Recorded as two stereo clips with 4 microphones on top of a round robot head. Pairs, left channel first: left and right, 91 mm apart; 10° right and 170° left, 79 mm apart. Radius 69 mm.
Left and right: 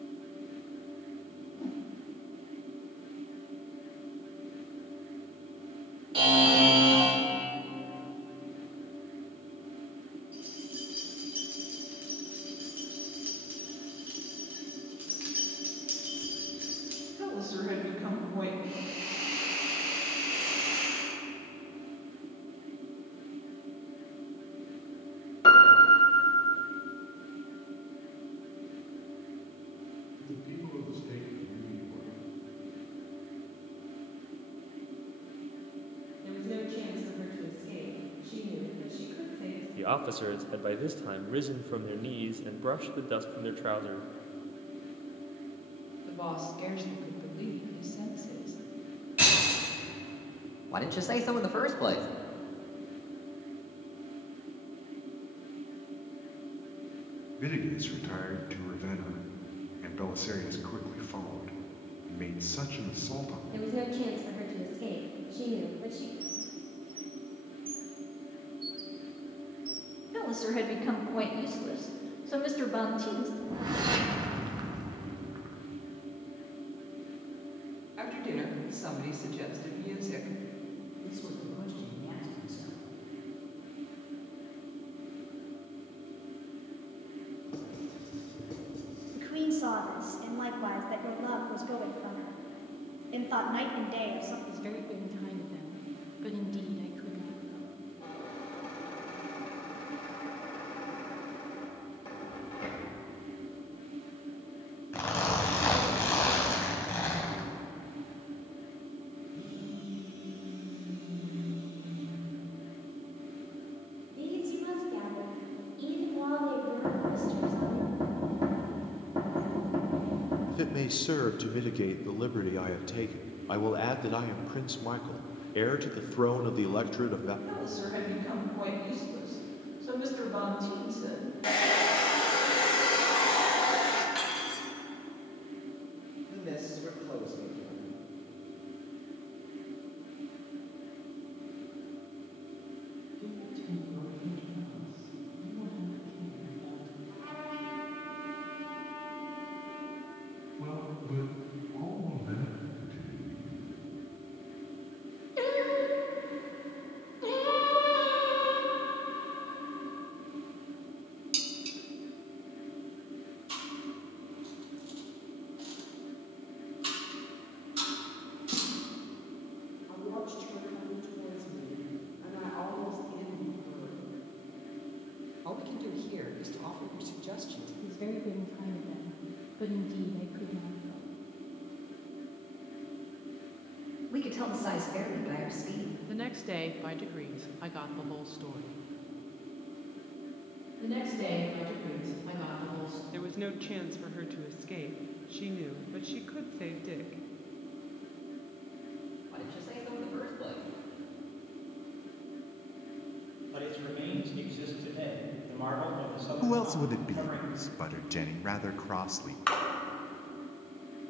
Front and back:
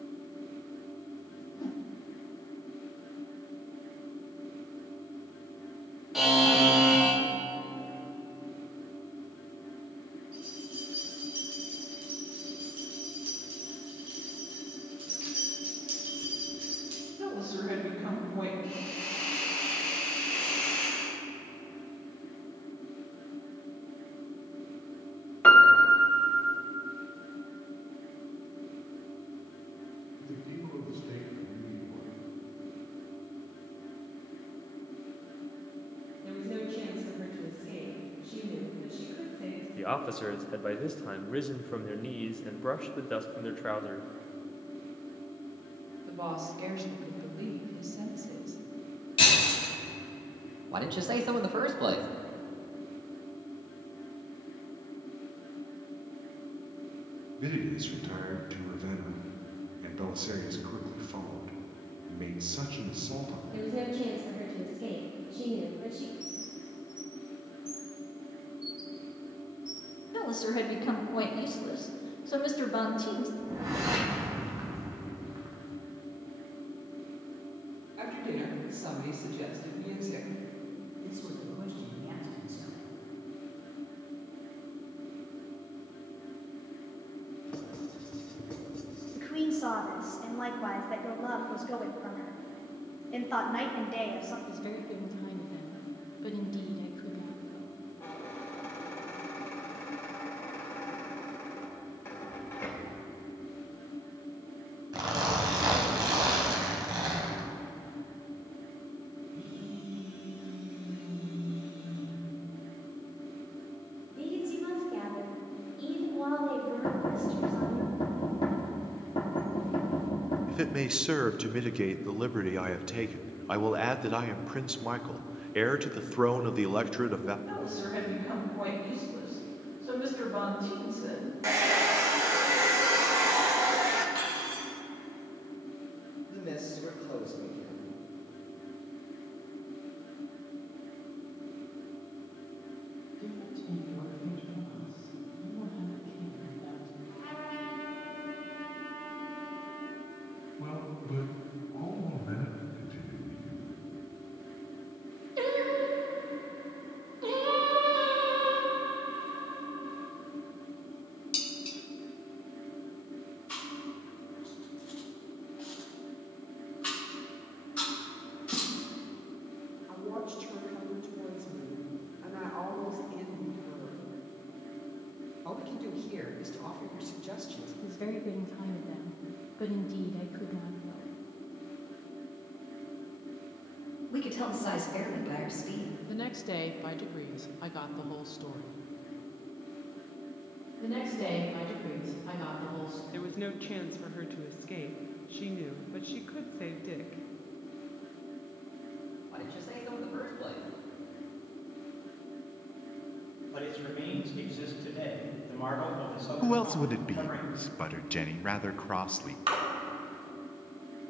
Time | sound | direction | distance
1.3 | a whoosh | 25° left | 1.1 m
6.1 | a buzzer | 105° right | 2.5 m
10.3 | keys jangling | 160° right | 2.5 m
17.2 | a woman speaking | 145° right | 3.5 m
18.6 | a hiss | 40° right | 4 m
25.4 | a piano | 55° left | 1.6 m
30.2 | a man speaking | 135° left | 4 m
36.2 | a woman speaking | 130° right | 2 m
39.8 | a man speaking | 95° right | 0.5 m
46.1 | a woman speaking | 125° left | 1.5 m
49.2 | breaking glass | 15° right | 1.5 m
50.7 | a man speaking | 145° left | 0.9 m
57.4 | a man speaking | 160° left | 1.2 m
63.5 | a woman speaking | 145° right | 1.3 m
66.2 | a bird | 110° right | 1.1 m
70.1 | a woman speaking | 10° left | 1.0 m
73.4 | a whoosh | 130° right | 0.9 m
78.0 | a woman speaking | 165° right | 3 m
81.0 | a man speaking | 130° left | 2.5 m
87.5 | writing | 60° left | 3 m
89.2 | a woman speaking | 95° right | 1.3 m
94.5 | a woman speaking | straight ahead | 1.3 m
98.0 | a squeak | 40° left | 3 m
104.9 | a zipper | 145° left | 1.4 m
109.3 | a phone buzzing | 135° right | 3 m
114.1 | a woman speaking | 110° right | 4.5 m
116.8 | knocking | 40° right | 2 m
120.5 | a man speaking | 90° left | 0.6 m
127.5 | a woman speaking | 135° right | 4.5 m
131.4 | a hair dryer | 120° left | 1.6 m
134.2 | cutlery clinking | 175° right | 4 m
136.3 | a man speaking | 25° right | 2 m
143.2 | a woman speaking | 60° right | 4.5 m
147.1 | a trumpet | 35° right | 4 m
150.6 | a man speaking | 25° right | 3.5 m
155.4 | singing | 140° left | 1.0 m
161.3 | dishes clattering | 55° right | 0.7 m
163.5 | chewing | 85° right | 2 m
169.9 | a woman speaking | 100° left | 1.6 m
175.4 | a man speaking | 110° right | 1.4 m
177.8 | a woman speaking | 40° left | 0.7 m
184.1 | a woman speaking | 15° right | 1.7 m
186.1 | a woman speaking | 15° right | 0.7 m
190.8 | a woman speaking | 70° right | 4.5 m
193.1 | a woman speaking | 35° right | 0.6 m
199.3 | a man speaking | 15° left | 2.5 m
203.5 | a man speaking | 65° right | 3 m
206.4 | a man speaking | 55° left | 0.5 m
209.5 | a splash | 165° left | 1.7 m